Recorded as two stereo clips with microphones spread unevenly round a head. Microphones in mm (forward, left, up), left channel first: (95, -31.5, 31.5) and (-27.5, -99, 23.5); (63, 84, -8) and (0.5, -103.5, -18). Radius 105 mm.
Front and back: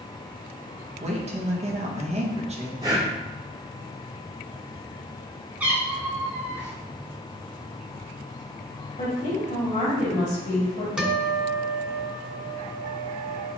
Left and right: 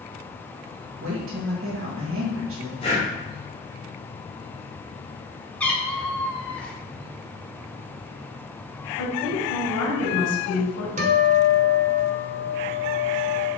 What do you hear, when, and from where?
1.0 s a woman speaking: 115° right, 1.4 m
2.8 s breathing: 135° left, 0.7 m
5.6 s a cat meowing: 135° left, 0.6 m
9.0 s a woman speaking: 80° left, 2.5 m
11.0 s a guitar: 65° right, 1.4 m